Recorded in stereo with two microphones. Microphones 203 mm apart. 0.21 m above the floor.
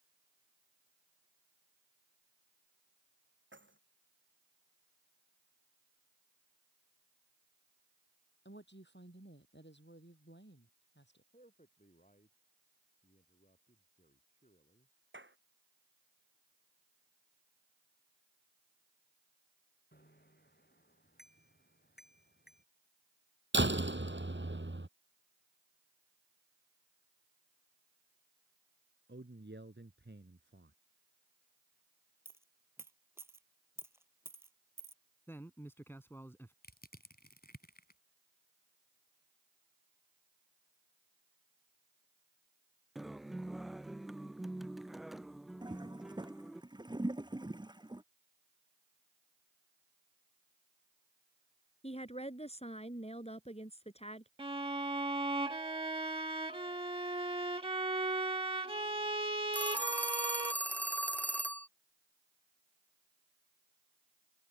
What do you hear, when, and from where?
3.5 s keys jangling: 65° right (ahead or behind)
8.4 s a woman speaking: 60° left (ahead or behind)
11.3 s a man speaking: 35° left (ahead or behind)
15.1 s a clap: 65° right (ahead or behind)
19.9 s a bicycle bell: 50° left (ahead or behind)
23.5 s a door slam: 60° right (ahead or behind)
29.1 s a man speaking: 60° right (ahead or behind)
32.2 s a dropped coin: 10° right (ahead or behind)
35.3 s a man speaking: 10° left (ahead or behind)
36.6 s crushing: 50° left (ahead or behind)
43.0 s a guitar: centre (ahead or behind)
45.6 s a toilet flushing: 20° right (ahead or behind)
51.8 s a woman speaking: 30° left (ahead or behind)
54.4 s a violin: 25° right (ahead or behind)
59.5 s a phone ringing: 10° left (ahead or behind)